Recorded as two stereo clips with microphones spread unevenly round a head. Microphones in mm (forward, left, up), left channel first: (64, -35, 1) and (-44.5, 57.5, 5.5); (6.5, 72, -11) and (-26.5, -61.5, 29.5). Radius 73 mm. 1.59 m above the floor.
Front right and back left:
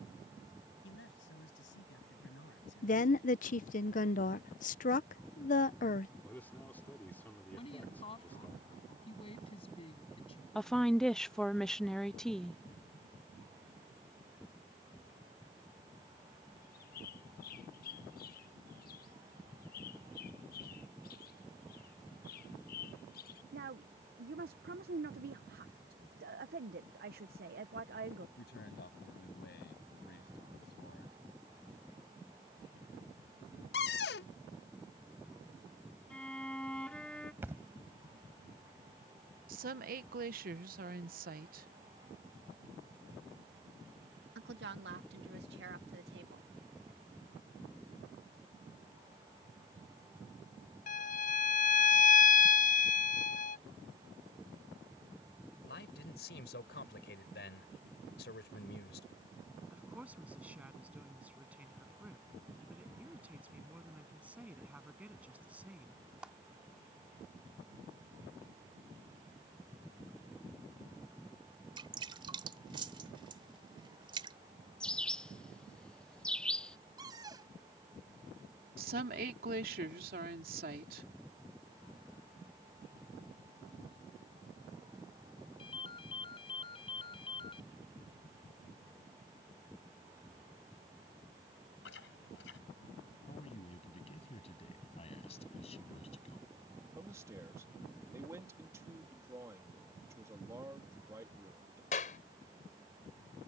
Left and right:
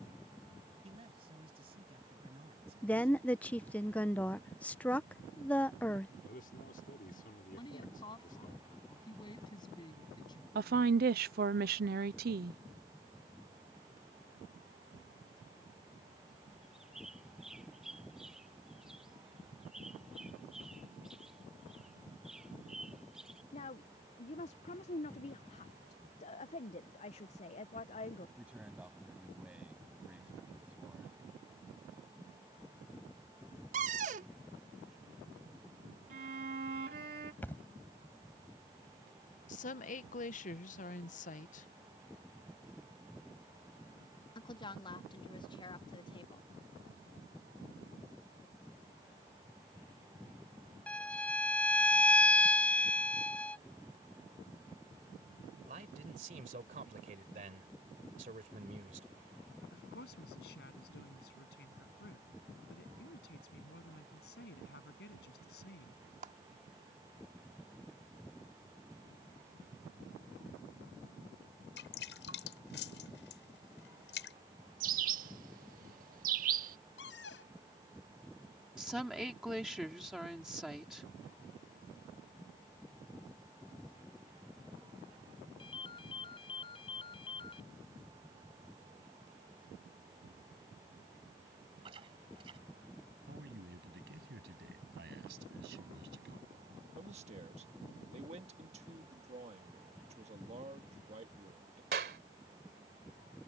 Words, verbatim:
Then the chieftain Gundar struck the earth. A fine dish for missionary tea. Now, you must promise me not to be hurt, offended, I should say, at what I go. Some eight glaciers are in sight. Uncle John laughed and drew his chair up to the table. Life didn't seem so complicated then, Sir Richmond mused. Of course Missus Shadd is doing this to retain her fruit, but it irritates me more than I can say to have her get it just the same. Some eight glaciers are in sight. How were you able to get here today? I asked as she rose to go. From the stairs, they went into the drawing room, which was a large, bright room.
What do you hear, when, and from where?
0.8 s a man speaking: 50° right
2.8 s a woman speaking: 10° right
6.2 s a man speaking: 35° left
7.6 s a woman speaking: 10° left
10.6 s a woman speaking: 125° right
16.5 s a bird: 20° right
23.5 s a woman speaking: 125° left
28.4 s a man speaking: 25° right
33.7 s a cupboard door: 60° right
36.1 s a violin: 125° right
37.4 s a thud: straight behind
39.5 s a woman speaking: 115° left
44.4 s a woman speaking: 140° left
50.9 s a violin: 10° right
55.6 s a man speaking: 65° right
59.7 s a woman speaking: 60° left
66.2 s a clap: 135° right
71.8 s dripping: 85° left
74.8 s a bird: 125° right
77.0 s a cupboard door: 75° left
78.8 s a woman speaking: 170° left
85.6 s a ringtone: 15° left
91.8 s chewing: 50° right
93.3 s a man speaking: 95° right
97.0 s a man speaking: 150° right
101.9 s a clap: 85° right